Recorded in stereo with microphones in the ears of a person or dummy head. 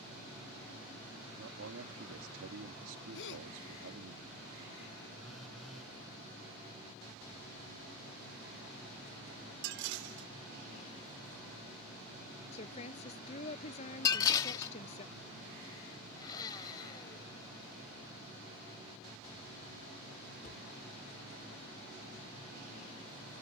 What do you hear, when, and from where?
1.4 s a man speaking: 80° right
3.1 s a gasp: 70° left (ahead or behind)
5.2 s a phone buzzing: centre (ahead or behind)
9.6 s dishes clattering: 70° right (ahead or behind)
12.5 s a woman speaking: 35° left (ahead or behind)
14.1 s dishes clattering: 20° left (ahead or behind)
16.2 s a blender: 25° left (ahead or behind)
20.4 s a cupboard door: 40° left (ahead or behind)